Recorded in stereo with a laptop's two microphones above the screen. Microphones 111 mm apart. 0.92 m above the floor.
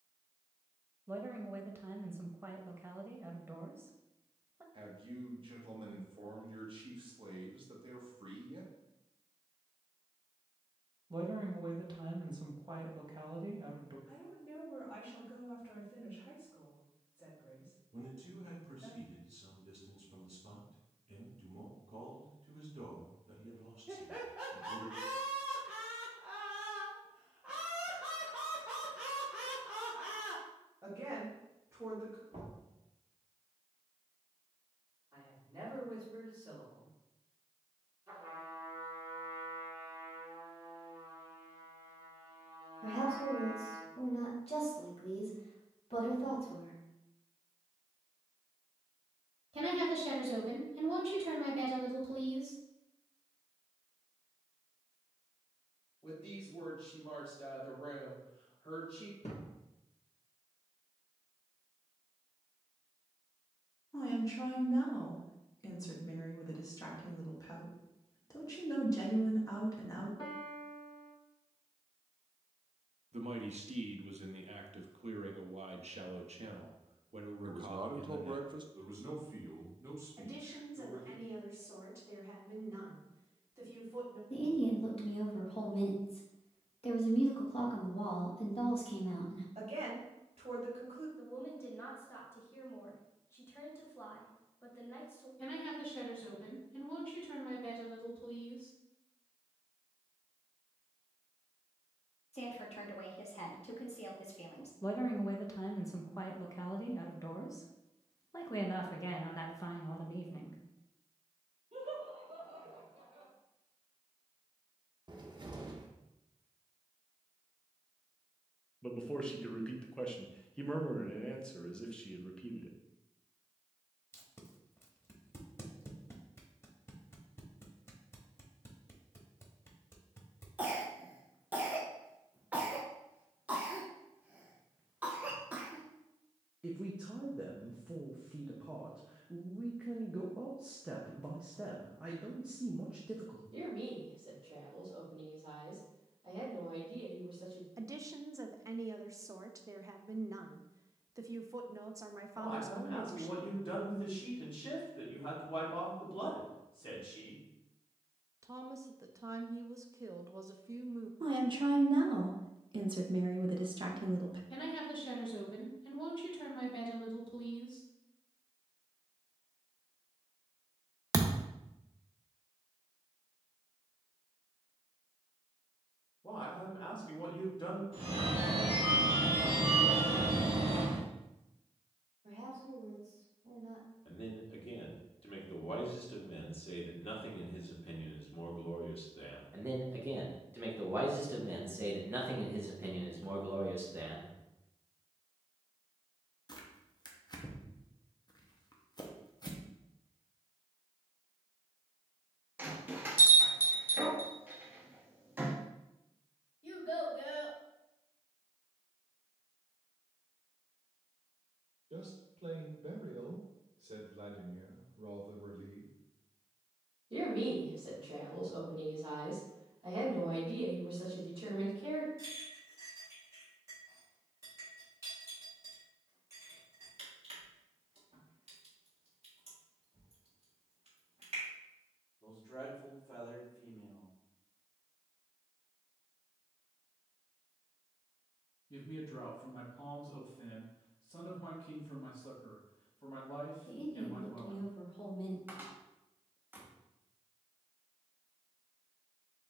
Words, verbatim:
Loitering away the time in some quiet locality out of doors? Have you gentlemen informed your chief slaves that they are free yet? Loitering away the time in some quiet locality out of doors. When the two had proceeded some distance from the spot, M. Dumont called to his dog that he had lost sight, and ordered it. Again, toward the... I have never whispered a syllable. Perhaps her words were not just like these, but her thoughts were. Can I have the shutters open, and won't you turn my bed a little, please? With these words, she marched out of the room. Her chief... I am trying now, answered Mary with a distracting little pout. Don't you know genuine out-and-out? The mighty steed was in the act of clearing a wide, shallow channel when we were caught in the net. It was not until breakfast. There was no field, no speech. Additions of any other sort, there had been none. The few footnotes... The Indian looked me over whole minutes. There was a musical clock on the wall, and bells came out. Again, toward the conclusion... The woman did not stop to hear more. She turned to fly, but the night sword... Can I have the shutters open, and won't you turn my bed a little, please? Sandford turned away his head to conceal his feelings. Loitering away the time in some quiet locality out of doors? Likely enough again on that fine autumn evening. But before she could repeat the question, he murmured an answer as if she had repeated it. If we tie them four feet apart, we can go up step by step. I don't see much difficulty. Dear me, said Travels, opening his eyes. I had no idea you were such a... Additions of any other sort, there have been none. The few footnotes are my father's own. I'm asking what you've done with the sheet and shift that you had to wipe off the blood, said she. Thomas, at the time he was killed, was a few moves... I am trying now, answered Mary with a distracting little... Can I have the shutters open, and won't you turn my bed a little, please? Why, I'm asking what you've done... Perhaps her words were not... And then, again, to make the wisest of men say that nothing in his opinion is more glorious than... And then, again, to make the wisest of men say that nothing in his opinion is more glorious than... Just plain burial, said Vladimir, rather relieved. Dear me, said Travels, opening his eyes. I had no idea you were such a determined character. Those dreadful feathered female. Give me a draught from my palms, O Finn, son of my king, for my succor, for my life the Indian and my looked dwelling. Me over a whole minute.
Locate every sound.
1.1 s a woman speaking: 20° right (ahead or behind), 0.9 m
4.7 s a man speaking: 50° right (ahead or behind), 1.0 m
11.1 s a woman speaking: 40° right (ahead or behind), 1.1 m
14.1 s a woman speaking: 15° left (ahead or behind), 1.7 m
17.9 s a man speaking: 75° right (ahead or behind), 2.5 m
23.9 s laughter: 10° right (ahead or behind), 0.7 m
30.8 s a woman speaking: 20° right (ahead or behind), 1.3 m
32.3 s knocking: 70° right (ahead or behind), 1.7 m
35.1 s a man speaking: 30° right (ahead or behind), 2.5 m
38.1 s a trumpet: 30° right (ahead or behind), 2.5 m
42.8 s a woman speaking: 60° left (ahead or behind), 1.5 m
49.5 s a woman speaking: 70° right (ahead or behind), 2 m
56.0 s a woman speaking: 50° left (ahead or behind), 2.5 m
59.2 s a thud: 80° left, 0.9 m
63.9 s a woman speaking: 30° left (ahead or behind), 0.9 m
70.2 s a piano: 45° left (ahead or behind), 1.0 m
73.1 s a man speaking: 70° right (ahead or behind), 0.7 m
77.4 s a man speaking: 40° right (ahead or behind), 0.6 m
78.8 s a man speaking: 25° right (ahead or behind), 1.2 m
80.2 s a woman speaking: 25° right (ahead or behind), 1.9 m
84.3 s a woman speaking: 55° left (ahead or behind), 1.3 m
89.5 s a woman speaking: 70° right (ahead or behind), 2 m
91.2 s a woman speaking: 20° left (ahead or behind), 1.0 m
95.4 s a woman speaking: 10° left (ahead or behind), 1.6 m
102.3 s a woman speaking: 65° left (ahead or behind), 1.3 m
104.8 s a woman speaking: 30° left (ahead or behind), 0.7 m
111.7 s laughter: 70° right (ahead or behind), 1.6 m
115.1 s a cupboard door: 40° right (ahead or behind), 0.5 m
118.8 s a man speaking: 5° left (ahead or behind), 0.5 m
124.1 s tape being pulled: 20° left (ahead or behind), 0.8 m
130.6 s a cough: 15° right (ahead or behind), 0.6 m
136.6 s a man speaking: 10° right (ahead or behind), 0.5 m
143.5 s a woman speaking: 50° right (ahead or behind), 2.0 m
147.8 s a woman speaking: 30° right (ahead or behind), 0.6 m
152.4 s a man speaking: 45° left (ahead or behind), 1.5 m
158.4 s a woman speaking: 25° right (ahead or behind), 0.5 m
161.2 s a woman speaking: 45° right (ahead or behind), 0.5 m
164.5 s a woman speaking: 45° left (ahead or behind), 1.1 m
171.1 s a thud: 30° right (ahead or behind), 0.5 m
176.2 s a man speaking: 40° left (ahead or behind), 1.1 m
177.9 s a phone ringing: 60° right (ahead or behind), 1.3 m
182.2 s a woman speaking: 75° right (ahead or behind), 2 m
184.1 s a man speaking: 55° left (ahead or behind), 1.2 m
189.5 s a man speaking: 20° right (ahead or behind), 0.9 m
196.5 s tearing paper: 35° left (ahead or behind), 0.5 m
202.6 s a bell: 15° right (ahead or behind), 0.7 m
206.6 s a child speaking: 75° left (ahead or behind), 1.6 m
211.9 s a man speaking: 75° right (ahead or behind), 2 m
217.1 s a woman speaking: 50° right (ahead or behind), 1.9 m
222.2 s a clink: 30° right (ahead or behind), 2 m
227.0 s crushing: 65° right (ahead or behind), 1.7 m
232.2 s a man speaking: 40° left (ahead or behind), 1.8 m
238.7 s a man speaking: 40° left (ahead or behind), 1.5 m
243.7 s a woman speaking: 45° left (ahead or behind), 1.3 m
245.5 s a cupboard door: 15° right (ahead or behind), 0.9 m